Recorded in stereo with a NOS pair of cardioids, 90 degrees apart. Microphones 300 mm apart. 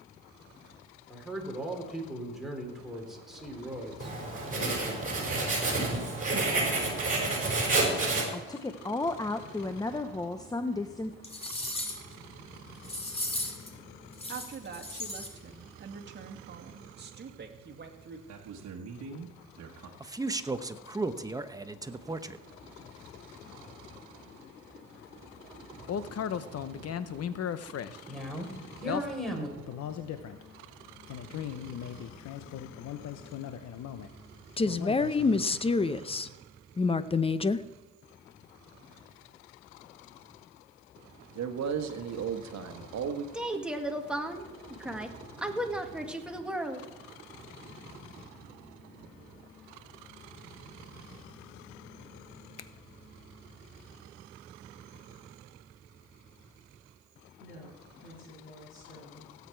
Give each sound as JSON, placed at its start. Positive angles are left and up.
{"t": 1.1, "sound": "a man speaking", "azimuth_deg": 0, "distance_m": 3.5}
{"t": 4.0, "sound": "writing", "azimuth_deg": -25, "distance_m": 5.0}
{"t": 8.3, "sound": "a woman speaking", "azimuth_deg": 10, "distance_m": 0.7}
{"t": 11.2, "sound": "cutlery clinking", "azimuth_deg": 20, "distance_m": 2.5}
{"t": 14.3, "sound": "a woman speaking", "azimuth_deg": -40, "distance_m": 2.0}
{"t": 17.0, "sound": "a man speaking", "azimuth_deg": -35, "distance_m": 2.0}
{"t": 18.3, "sound": "a man speaking", "azimuth_deg": -65, "distance_m": 1.5}
{"t": 20.0, "sound": "a man speaking", "azimuth_deg": -10, "distance_m": 0.9}
{"t": 25.9, "sound": "a man speaking", "azimuth_deg": 55, "distance_m": 0.9}
{"t": 28.1, "sound": "a woman speaking", "azimuth_deg": 0, "distance_m": 4.5}
{"t": 29.6, "sound": "a man speaking", "azimuth_deg": 65, "distance_m": 0.8}
{"t": 34.6, "sound": "a woman speaking", "azimuth_deg": 20, "distance_m": 0.7}
{"t": 41.4, "sound": "a man speaking", "azimuth_deg": -65, "distance_m": 1.4}
{"t": 43.3, "sound": "a woman speaking", "azimuth_deg": -5, "distance_m": 1.7}
{"t": 52.6, "sound": "a finger snap", "azimuth_deg": 60, "distance_m": 0.7}
{"t": 57.4, "sound": "a woman speaking", "azimuth_deg": 35, "distance_m": 7.0}